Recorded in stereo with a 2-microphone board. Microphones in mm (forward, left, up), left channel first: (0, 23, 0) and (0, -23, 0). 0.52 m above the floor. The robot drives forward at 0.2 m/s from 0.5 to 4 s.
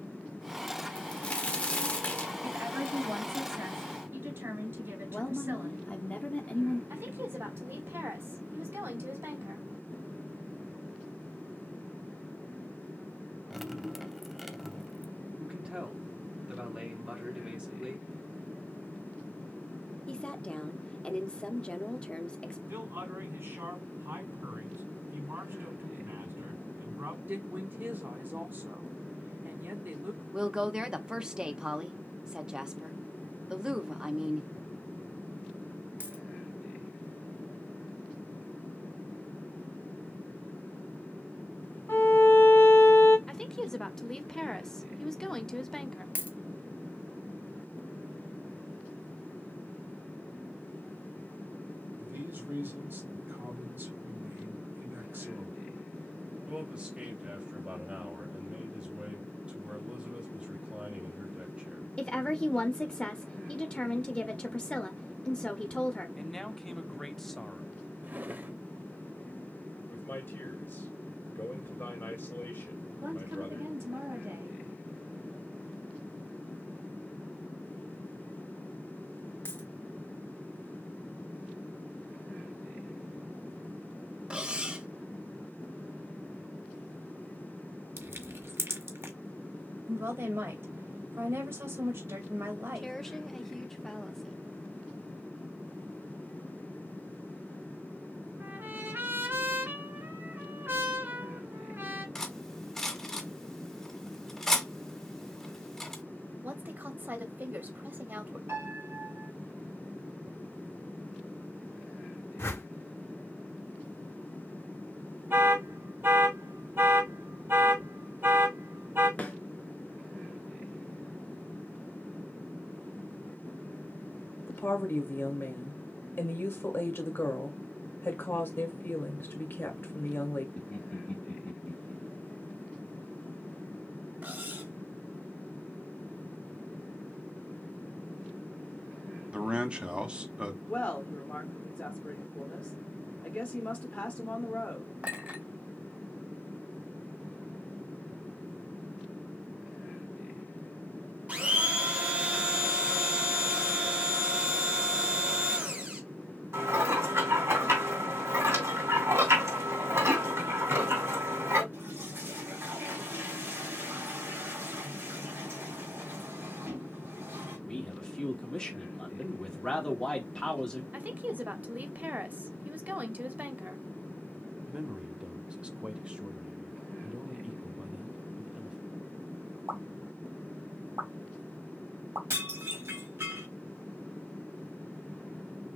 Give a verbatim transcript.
If ever he won success, he determined to give it well, to Priscilla. Mom, I've never met anyone... I think he was about to leave Paris. He was going to his banker. Who can tell? The valet muttered evasively. He sat down, and in some general terms... Still uttering his sharp, high purrings, he marched up to the master and rubbed... Dick winked his eyes also, and yet they looked... We'll go there the first day, Polly, said Jasper. The Louvre, I mean. I think he was about to leave Paris. He was going to his banker. These reasons, the Commons remain inexorable. Philip escaped after about an hour and made his way to where Elizabeth was reclining in her deck chair. If ever he won success, he determined to give it to Priscilla, and so he told her. And now came a great sorrow. With my tears, go into thine isolation, my brother. Cometh again tomorrow day. Well, they might, for I never saw so much dirt in my life. Cherishing a huge fallacy. Once they caught sight of fingers pressing outward. The poverty of the young man and the youthful age of the girl had caused their feelings to be kept from the young lady. The ranch house. Uh... Well, he remarked with exasperating coolness, I guess he must have passed him on the road. Commission in London with rather wide powers of... I think he was about to leave Paris. He was going to his banker. The memory of dogs is quite extraordinary, and only equal by that of an elephant.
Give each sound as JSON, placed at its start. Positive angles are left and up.
{"t": 0.9, "sound": "a crack", "side_deg": 25, "distance_m": 1.2}
{"t": 2.4, "sound": "a woman speaking", "side_deg": -60, "distance_m": 3.5}
{"t": 5.1, "sound": "a woman speaking", "side_deg": 35, "distance_m": 0.9}
{"t": 6.9, "sound": "a woman speaking", "side_deg": -60, "distance_m": 3.0}
{"t": 13.5, "sound": "dripping", "side_deg": -5, "distance_m": 0.7}
{"t": 15.4, "sound": "a man speaking", "side_deg": -25, "distance_m": 1.1}
{"t": 20.1, "sound": "a woman speaking", "side_deg": 25, "distance_m": 0.6}
{"t": 22.7, "sound": "a man speaking", "side_deg": -60, "distance_m": 3.5}
{"t": 27.3, "sound": "a woman speaking", "side_deg": -45, "distance_m": 1.4}
{"t": 30.3, "sound": "a woman speaking", "side_deg": -15, "distance_m": 0.9}
{"t": 36.0, "sound": "a dropped coin", "side_deg": -35, "distance_m": 1.2}
{"t": 41.9, "sound": "a violin", "side_deg": 55, "distance_m": 0.6}
{"t": 43.3, "sound": "a woman speaking", "side_deg": 10, "distance_m": 0.7}
{"t": 46.1, "sound": "a dropped coin", "side_deg": -40, "distance_m": 0.7}
{"t": 52.0, "sound": "a man speaking", "side_deg": -50, "distance_m": 2.0}
{"t": 56.5, "sound": "a man speaking", "side_deg": -25, "distance_m": 1.8}
{"t": 62.0, "sound": "a woman speaking", "side_deg": 25, "distance_m": 0.7}
{"t": 66.2, "sound": "a man speaking", "side_deg": 10, "distance_m": 0.7}
{"t": 68.0, "sound": "a drawer", "side_deg": -40, "distance_m": 0.5}
{"t": 69.9, "sound": "a man speaking", "side_deg": 55, "distance_m": 2.5}
{"t": 73.0, "sound": "a woman speaking", "side_deg": -75, "distance_m": 3.0}
{"t": 79.5, "sound": "a dropped coin", "side_deg": 50, "distance_m": 1.8}
{"t": 84.3, "sound": "cutlery clinking", "side_deg": -20, "distance_m": 0.9}
{"t": 88.0, "sound": "crushing", "side_deg": -65, "distance_m": 1.2}
{"t": 89.9, "sound": "a woman speaking", "side_deg": -65, "distance_m": 2.0}
{"t": 92.8, "sound": "a woman speaking", "side_deg": 10, "distance_m": 1.0}
{"t": 98.4, "sound": "a trumpet", "side_deg": -55, "distance_m": 2.0}
{"t": 102.2, "sound": "cutlery clinking", "side_deg": 10, "distance_m": 1.2}
{"t": 106.4, "sound": "a woman speaking", "side_deg": -50, "distance_m": 1.0}
{"t": 108.5, "sound": "a piano", "side_deg": -80, "distance_m": 2.5}
{"t": 112.4, "sound": "a whoosh", "side_deg": 70, "distance_m": 1.1}
{"t": 115.3, "sound": "an alarm", "side_deg": -55, "distance_m": 3.0}
{"t": 119.2, "sound": "a snare drum", "side_deg": 35, "distance_m": 1.6}
{"t": 124.5, "sound": "a woman speaking", "side_deg": 55, "distance_m": 1.6}
{"t": 130.6, "sound": "laughter", "side_deg": 40, "distance_m": 0.9}
{"t": 134.2, "sound": "cutlery clinking", "side_deg": -40, "distance_m": 1.4}
{"t": 139.3, "sound": "a man speaking", "side_deg": -20, "distance_m": 1.0}
{"t": 140.7, "sound": "a woman speaking", "side_deg": 40, "distance_m": 0.9}
{"t": 145.0, "sound": "a clink", "side_deg": -35, "distance_m": 1.8}
{"t": 151.3, "sound": "a blender", "side_deg": -30, "distance_m": 1.4}
{"t": 156.5, "sound": "dishes clattering", "side_deg": -75, "distance_m": 3.0}
{"t": 161.7, "sound": "a toilet flushing", "side_deg": -60, "distance_m": 3.0}
{"t": 167.7, "sound": "a man speaking", "side_deg": 20, "distance_m": 1.4}
{"t": 170.9, "sound": "a woman speaking", "side_deg": -40, "distance_m": 0.9}
{"t": 174.7, "sound": "a man speaking", "side_deg": -25, "distance_m": 0.7}
{"t": 179.7, "sound": "a pop", "side_deg": -70, "distance_m": 2.5}
{"t": 182.3, "sound": "dishes clattering", "side_deg": -75, "distance_m": 2.5}